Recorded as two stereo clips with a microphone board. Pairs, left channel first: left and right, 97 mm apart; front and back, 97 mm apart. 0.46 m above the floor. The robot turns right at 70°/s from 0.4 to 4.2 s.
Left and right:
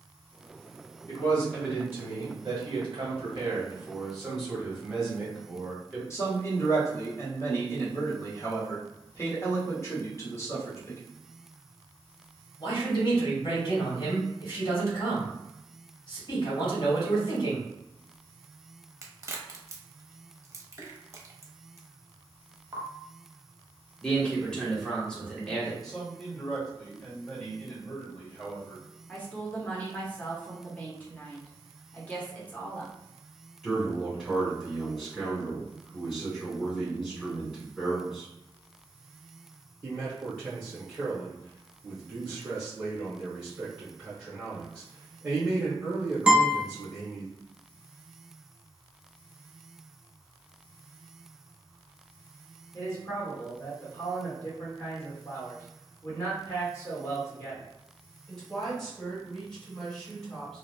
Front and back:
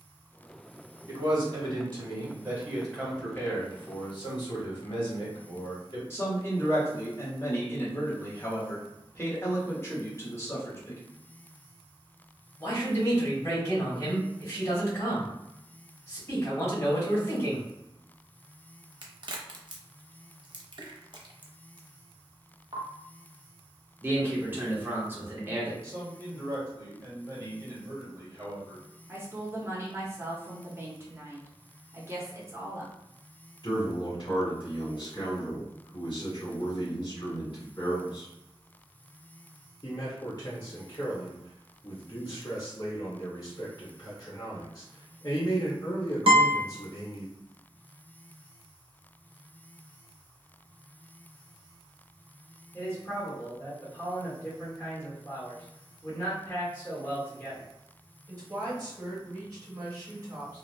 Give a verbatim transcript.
It was evident to me that he had come prepared for some sort of mesmic or... Some indirectly, and many inadvertently, however, paid eloquent tribute to the suffrage picket. Why should Dmitri break in on him if she doesn't come? Speak, I want to know what you're thinking. The innkeeper turned to Franz with an air that... Some indirectly, and many inadvertently, however. I stole the money myself from the maid tonight. I guess it's all up. Dervin looked hard at the young scoundrel, who was such a worthy instrument of Baron's. He met Hortense and Carolyn, with due stress laid on their respective patronymics, and he made an early acquaintance with Amy. It is probable that the pollen of different kinds of flowers would not pack so well together. Its wide skirt reached to my shoe tops,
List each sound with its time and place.
1.1 s a man speaking: 145° left, 1.5 m; by 6.0 s 5° left, 1.5 m
6.1 s a man speaking: 50° left, 0.9 m
12.6 s a man speaking: 60° left, 1.7 m
19.0 s a crack: 145° right, 0.5 m
24.0 s a man speaking: 155° left, 0.7 m
25.8 s a man speaking: 175° left, 1.5 m
29.1 s a woman speaking: 150° left, 0.8 m
33.6 s a man speaking: 5° left, 1.9 m
39.8 s a man speaking: 15° right, 0.9 m
46.3 s a guitar: 165° right, 0.7 m
52.7 s a man speaking: 55° left, 1.4 m
58.3 s a woman speaking: 170° left, 1.7 m